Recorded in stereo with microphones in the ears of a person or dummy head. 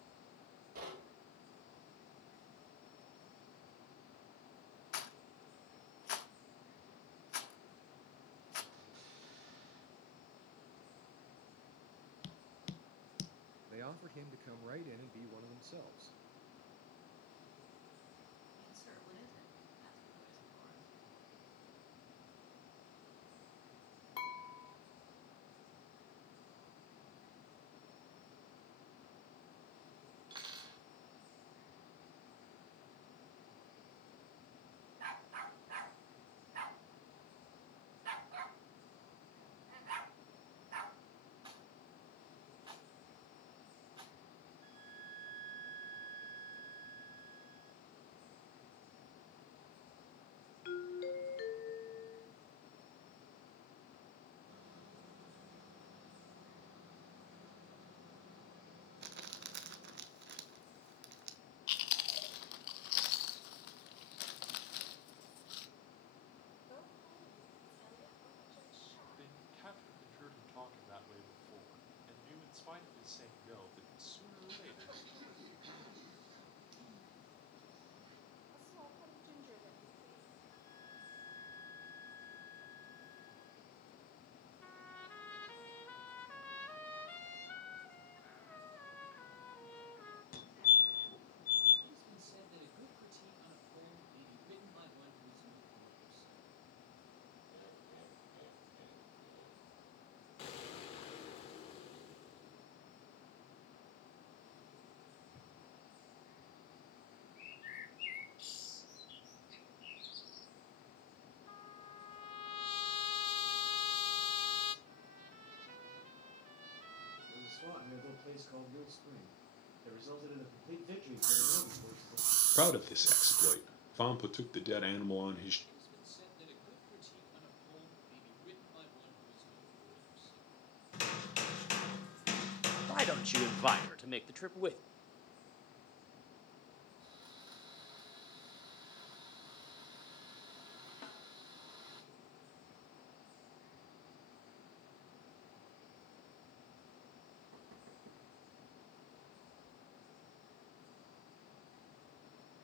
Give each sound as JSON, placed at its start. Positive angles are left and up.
{"t": 0.8, "sound": "knocking", "side_deg": -50, "distance_m": 3.0}
{"t": 4.9, "sound": "a rattle", "side_deg": 55, "distance_m": 1.6}
{"t": 8.7, "sound": "an explosion", "side_deg": -65, "distance_m": 3.0}
{"t": 12.2, "sound": "tapping", "side_deg": 35, "distance_m": 0.5}
{"t": 13.7, "sound": "a man speaking", "side_deg": -45, "distance_m": 0.6}
{"t": 18.6, "sound": "a man speaking", "side_deg": 85, "distance_m": 4.0}
{"t": 24.2, "sound": "dishes clattering", "side_deg": 30, "distance_m": 2.5}
{"t": 30.3, "sound": "cutlery clinking", "side_deg": -25, "distance_m": 1.5}
{"t": 35.0, "sound": "a dog barking", "side_deg": -45, "distance_m": 2.0}
{"t": 41.4, "sound": "a rattle", "side_deg": -25, "distance_m": 1.9}
{"t": 44.6, "sound": "a flute", "side_deg": -40, "distance_m": 0.6}
{"t": 50.6, "sound": "a doorbell", "side_deg": 45, "distance_m": 0.8}
{"t": 54.5, "sound": "a microwave", "side_deg": -65, "distance_m": 2.5}
{"t": 59.0, "sound": "crumpling", "side_deg": -55, "distance_m": 0.8}
{"t": 61.7, "sound": "chewing", "side_deg": 55, "distance_m": 1.0}
{"t": 66.7, "sound": "a woman speaking", "side_deg": 35, "distance_m": 5.5}
{"t": 69.2, "sound": "a man speaking", "side_deg": -5, "distance_m": 2.0}
{"t": 74.3, "sound": "throat clearing", "side_deg": -30, "distance_m": 1.9}
{"t": 78.5, "sound": "a woman speaking", "side_deg": -10, "distance_m": 2.5}
{"t": 80.5, "sound": "a flute", "side_deg": 20, "distance_m": 0.8}
{"t": 84.6, "sound": "a trumpet", "side_deg": 5, "distance_m": 1.3}
{"t": 90.3, "sound": "a fire alarm", "side_deg": 45, "distance_m": 3.0}
{"t": 91.8, "sound": "a man speaking", "side_deg": -65, "distance_m": 2.5}
{"t": 97.5, "sound": "laughter", "side_deg": 55, "distance_m": 3.5}
{"t": 100.4, "sound": "an explosion", "side_deg": 30, "distance_m": 1.3}
{"t": 105.3, "sound": "an explosion", "side_deg": 20, "distance_m": 5.5}
{"t": 107.4, "sound": "a bird", "side_deg": 45, "distance_m": 2.5}
{"t": 111.5, "sound": "a trumpet", "side_deg": 30, "distance_m": 0.9}
{"t": 114.8, "sound": "a trumpet", "side_deg": -40, "distance_m": 2.5}
{"t": 117.3, "sound": "a man speaking", "side_deg": -40, "distance_m": 2.0}
{"t": 121.2, "sound": "a scream", "side_deg": -80, "distance_m": 0.7}
{"t": 122.5, "sound": "a man speaking", "side_deg": 15, "distance_m": 1.0}
{"t": 125.7, "sound": "a man speaking", "side_deg": 30, "distance_m": 3.5}
{"t": 130.9, "sound": "hammering", "side_deg": 40, "distance_m": 1.1}
{"t": 132.9, "sound": "a man speaking", "side_deg": 5, "distance_m": 0.5}
{"t": 137.0, "sound": "sawing", "side_deg": -25, "distance_m": 1.6}
{"t": 141.0, "sound": "a snare drum", "side_deg": 25, "distance_m": 0.9}
{"t": 147.5, "sound": "knocking", "side_deg": -80, "distance_m": 1.7}
{"t": 149.6, "sound": "a whoosh", "side_deg": 10, "distance_m": 2.5}